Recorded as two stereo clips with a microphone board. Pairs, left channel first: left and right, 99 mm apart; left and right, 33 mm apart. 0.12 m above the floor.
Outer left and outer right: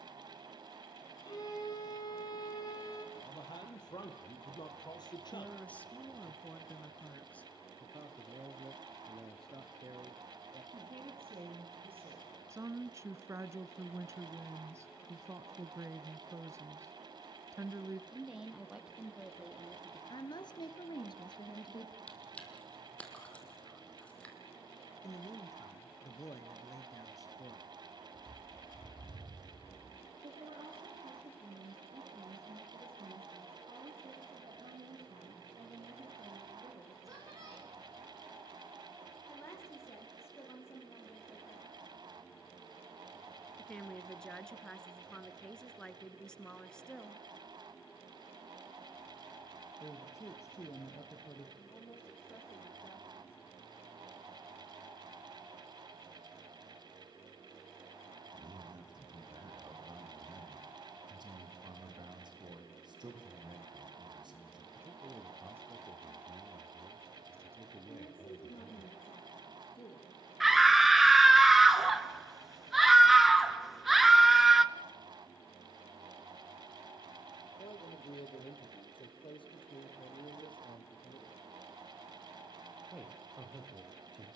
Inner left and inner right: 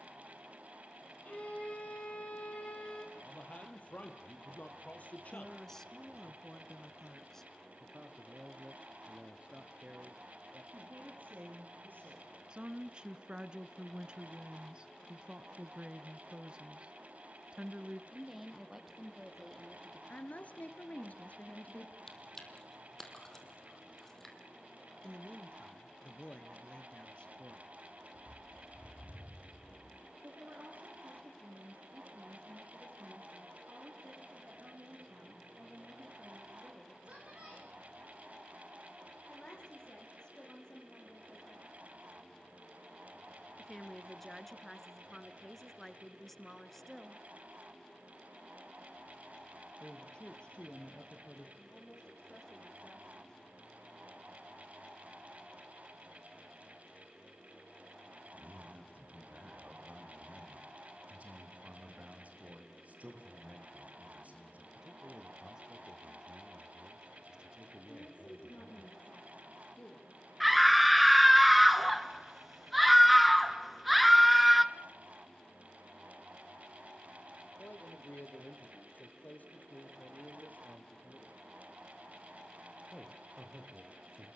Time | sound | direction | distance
1.2 | a violin | 40° left (ahead or behind) | 5 m
3.1 | a man speaking | 45° left (ahead or behind) | 3.5 m
5.3 | a woman speaking | 15° left (ahead or behind) | 1.7 m
7.8 | a man speaking | 45° right (ahead or behind) | 1.8 m
10.7 | a woman speaking | 75° right (ahead or behind) | 7.5 m
12.5 | a woman speaking | 30° right (ahead or behind) | 1.1 m
18.1 | a woman speaking | 10° right (ahead or behind) | 4.5 m
20.1 | a woman speaking | 50° left (ahead or behind) | 2.5 m
22.1 | chewing | 15° left (ahead or behind) | 4 m
25.0 | a man speaking | 35° left (ahead or behind) | 1.8 m
28.1 | a bird | 40° right (ahead or behind) | 4.5 m
30.2 | a woman speaking | 70° right (ahead or behind) | 8.5 m
37.0 | a woman speaking | 35° right (ahead or behind) | 10 m
39.3 | a woman speaking | 25° left (ahead or behind) | 8.5 m
43.6 | a woman speaking | 10° left (ahead or behind) | 1.6 m
49.8 | a woman speaking | 30° left (ahead or behind) | 2.5 m
51.6 | a woman speaking | 25° left (ahead or behind) | 7 m
58.3 | a man speaking | 50° right (ahead or behind) | 6 m
64.8 | a man speaking | 25° right (ahead or behind) | 2.5 m
67.9 | a woman speaking | 65° left (ahead or behind) | 9 m
70.4 | a scream | centre (ahead or behind) | 1.5 m
77.6 | a man speaking | 60° left (ahead or behind) | 3.5 m
82.9 | a man speaking | 10° right (ahead or behind) | 5 m